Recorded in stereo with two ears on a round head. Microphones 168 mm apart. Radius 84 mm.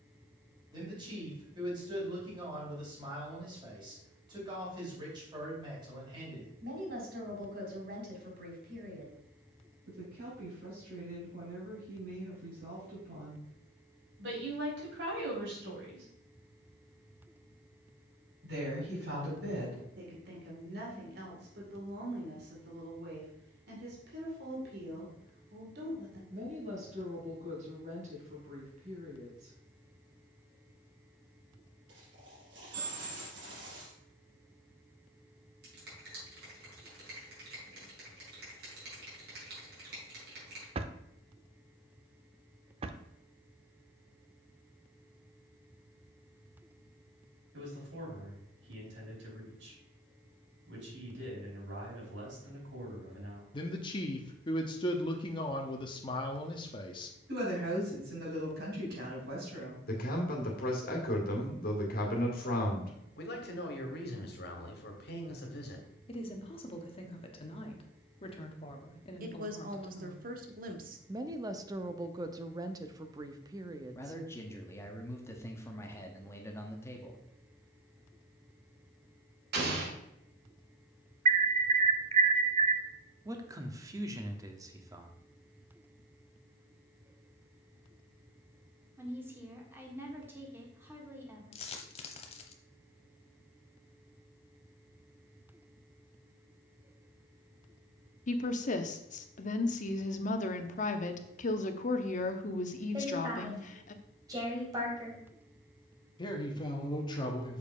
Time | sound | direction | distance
0.7 | a man speaking | 25° right (ahead or behind) | 3.5 m
6.6 | a woman speaking | 60° right (ahead or behind) | 3 m
9.9 | a woman speaking | 55° right (ahead or behind) | 4 m
14.2 | a woman speaking | 70° right (ahead or behind) | 3.5 m
18.4 | a woman speaking | 65° right (ahead or behind) | 5 m
20.0 | a woman speaking | 60° right (ahead or behind) | 2 m
26.3 | a woman speaking | 40° right (ahead or behind) | 4 m
31.9 | a dropped coin | 70° right (ahead or behind) | 4 m
35.6 | a finger snap | 60° right (ahead or behind) | 4.5 m
40.8 | a drawer | 30° right (ahead or behind) | 0.5 m
47.5 | a man speaking | 75° right (ahead or behind) | 4.5 m
53.5 | a man speaking | 25° left (ahead or behind) | 0.7 m
57.3 | a woman speaking | 60° right (ahead or behind) | 4.5 m
59.9 | a man speaking | 55° left (ahead or behind) | 2.0 m
63.2 | a man speaking | 60° left (ahead or behind) | 1.7 m
66.1 | a woman speaking | 30° left (ahead or behind) | 1.2 m
69.2 | a woman speaking | 50° right (ahead or behind) | 1.1 m
71.1 | a woman speaking | 20° right (ahead or behind) | 0.6 m
74.0 | a man speaking | 15° left (ahead or behind) | 1.0 m
79.5 | an explosion | 60° right (ahead or behind) | 2 m
81.2 | an alarm | 35° right (ahead or behind) | 0.7 m
83.2 | a man speaking | 20° right (ahead or behind) | 0.9 m
89.0 | a woman speaking | 15° right (ahead or behind) | 1.7 m
91.5 | a dropped coin | 35° left (ahead or behind) | 0.9 m
98.3 | a woman speaking | 45° left (ahead or behind) | 0.8 m
102.9 | a woman speaking | 20° right (ahead or behind) | 3 m
106.2 | a man speaking | 25° left (ahead or behind) | 1.3 m